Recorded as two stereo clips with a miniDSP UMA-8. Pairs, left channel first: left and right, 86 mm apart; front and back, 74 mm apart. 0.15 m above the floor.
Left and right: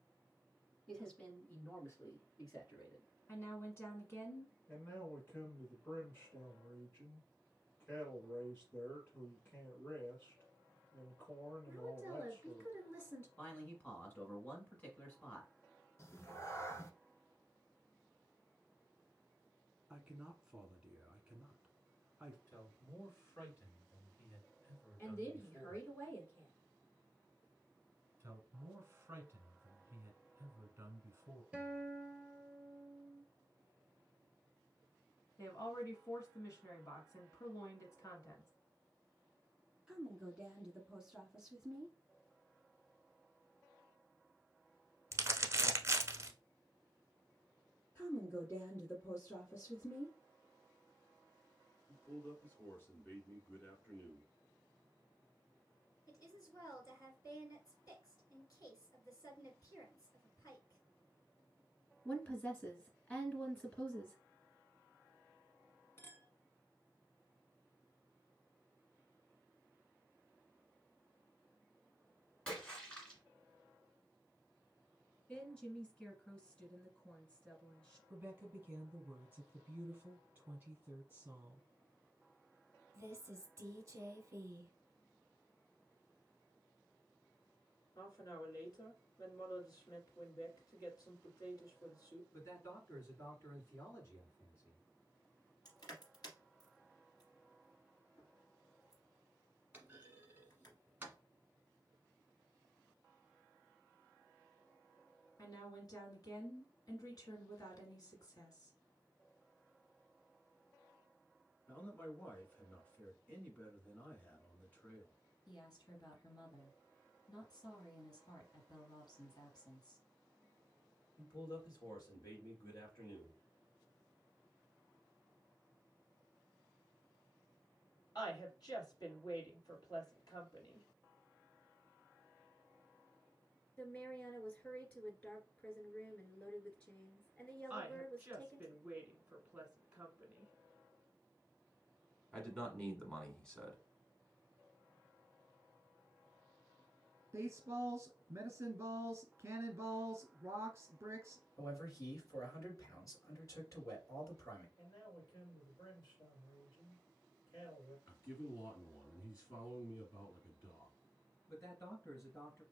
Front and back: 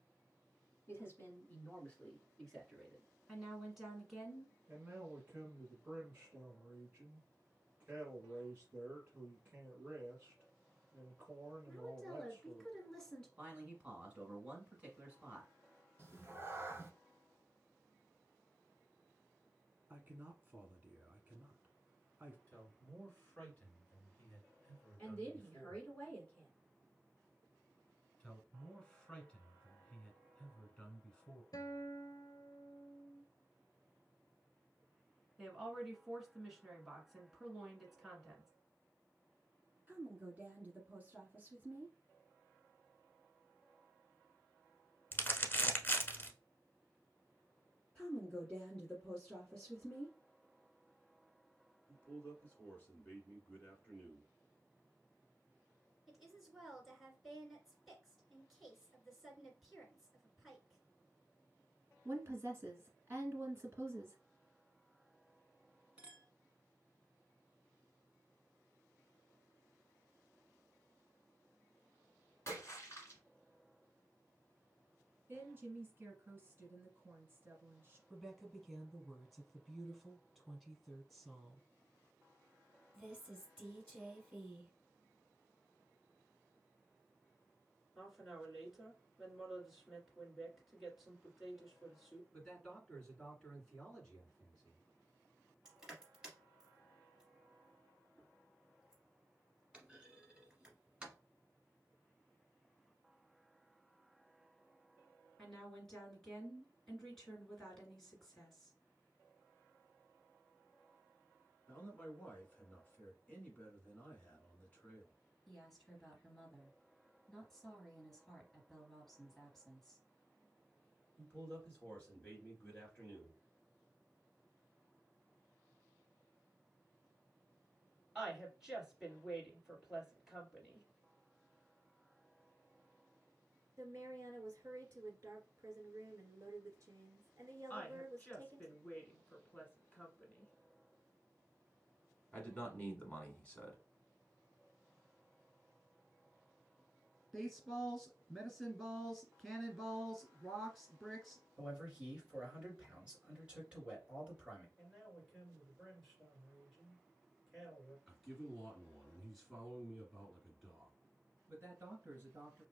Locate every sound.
0.9 s a man speaking: 5° left, 1.4 m; by 3.1 s 90° left, 2 m
3.3 s a woman speaking: 95° left, 1.5 m
4.7 s a man speaking: 130° left, 1.3 m
11.7 s a woman speaking: 75° left, 1.5 m
13.4 s a man speaking: 130° left, 1.5 m
16.0 s a cat meowing: 135° left, 0.7 m
19.9 s a man speaking: 160° right, 1.1 m
22.5 s a man speaking: 55° left, 2 m
25.0 s a woman speaking: 55° left, 1.8 m
28.2 s a man speaking: 65° right, 1.2 m
31.5 s a guitar: 15° right, 0.6 m
35.4 s a woman speaking: 95° left, 1.4 m
39.9 s a woman speaking: 160° right, 1.2 m
45.1 s crumpling: 50° right, 0.7 m
48.0 s a woman speaking: 70° left, 1.5 m
51.9 s a man speaking: 45° left, 1.7 m
56.1 s a woman speaking: 95° left, 2 m
62.0 s a woman speaking: 150° left, 1.4 m
66.0 s a clink: 125° left, 1.0 m
72.5 s a splash: 20° left, 1.9 m
75.3 s a woman speaking: 160° left, 1.2 m
78.1 s a woman speaking: 90° right, 1.5 m
82.9 s a woman speaking: 105° right, 1.1 m
88.0 s a woman speaking: 95° left, 2 m
92.3 s a man speaking: 75° left, 2.0 m
95.7 s crushing: 100° left, 2.0 m
99.7 s a clunk: 125° right, 1.2 m
105.4 s a woman speaking: 85° left, 2.5 m
111.7 s a man speaking: 40° left, 1.5 m
115.5 s a woman speaking: 85° left, 2.5 m
121.2 s a man speaking: 70° left, 1.7 m
128.2 s a woman speaking: 95° left, 2.0 m
133.8 s a woman speaking: 155° left, 1.7 m
137.7 s a woman speaking: 30° right, 1.2 m
142.3 s a man speaking: 30° left, 1.2 m
147.3 s a woman speaking: 90° right, 1.4 m
151.6 s a man speaking: 110° left, 2.0 m
154.8 s a man speaking: 90° left, 2 m
158.1 s a man speaking: 90° left, 2.5 m
161.5 s a man speaking: 130° left, 1.9 m